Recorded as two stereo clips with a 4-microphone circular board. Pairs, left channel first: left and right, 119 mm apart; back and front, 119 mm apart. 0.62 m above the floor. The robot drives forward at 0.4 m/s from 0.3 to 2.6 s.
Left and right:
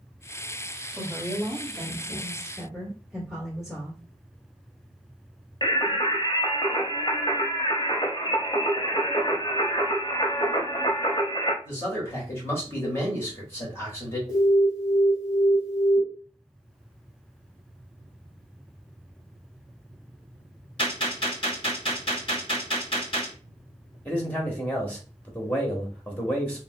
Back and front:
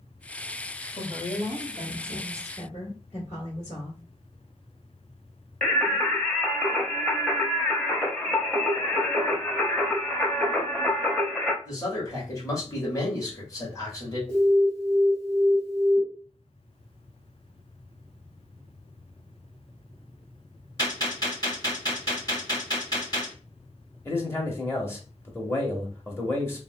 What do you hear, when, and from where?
1.0 s a woman speaking: straight behind, 1.0 m
5.6 s singing: 100° left, 0.6 m
11.7 s a man speaking: 145° left, 1.3 m
14.3 s an alarm: 150° left, 2.5 m
20.8 s a gunshot: 130° left, 1.9 m
24.1 s a man speaking: 150° left, 0.9 m